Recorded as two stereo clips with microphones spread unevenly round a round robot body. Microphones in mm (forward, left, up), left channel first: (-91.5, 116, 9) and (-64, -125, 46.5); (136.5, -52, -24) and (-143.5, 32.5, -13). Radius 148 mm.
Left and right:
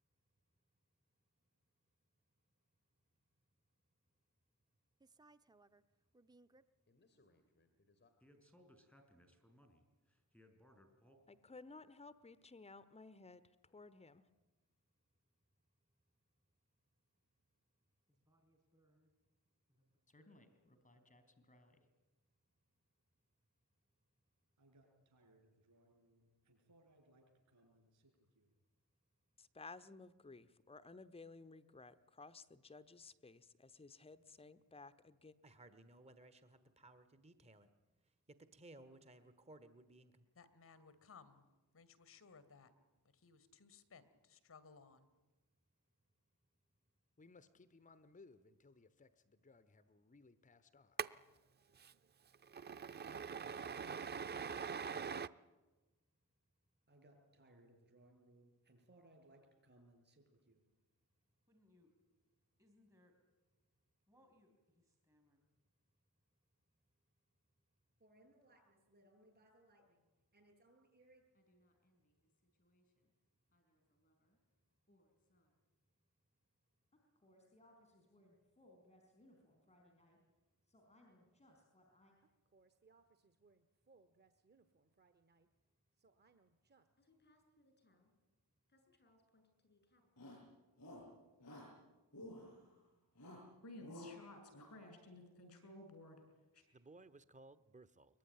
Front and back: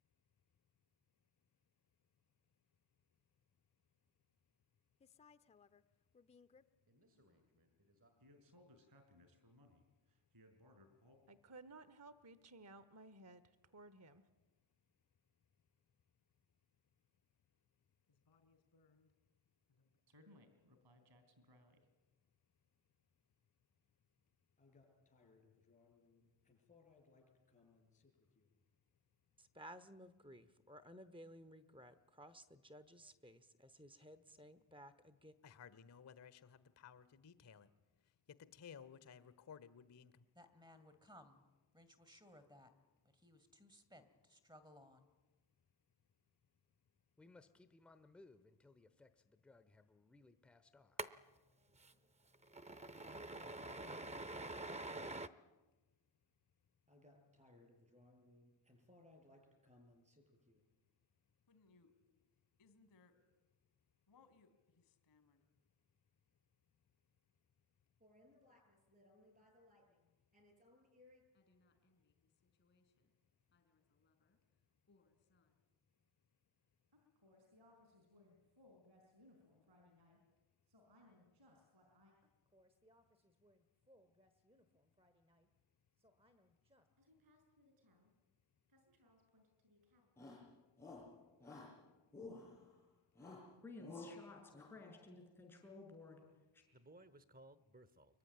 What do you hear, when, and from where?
5.0 s a woman speaking: 10° right, 0.7 m
6.9 s a man speaking: 120° left, 2.5 m
8.2 s a man speaking: straight behind, 5 m
11.3 s a woman speaking: 145° left, 1.0 m
18.1 s a man speaking: 5° right, 4.5 m
20.1 s a man speaking: 150° left, 3.5 m
24.6 s a man speaking: 80° right, 6.5 m
29.4 s a woman speaking: 100° left, 1.0 m
35.4 s a man speaking: 15° right, 1.3 m
40.4 s a woman speaking: 85° left, 2 m
47.2 s a man speaking: 65° left, 0.9 m
51.0 s boiling: 130° right, 0.7 m
56.9 s a man speaking: 130° right, 7.5 m
61.5 s a woman speaking: straight ahead, 4 m
68.0 s a woman speaking: 135° right, 10 m
71.3 s a woman speaking: 35° left, 5 m
76.9 s a woman speaking: 160° left, 4.5 m
82.2 s a woman speaking: 130° right, 1.3 m
87.0 s a woman speaking: 140° left, 7.5 m
90.2 s a shout: 65° left, 10 m
93.6 s a woman speaking: 65° left, 6 m
96.7 s a man speaking: 145° right, 1.1 m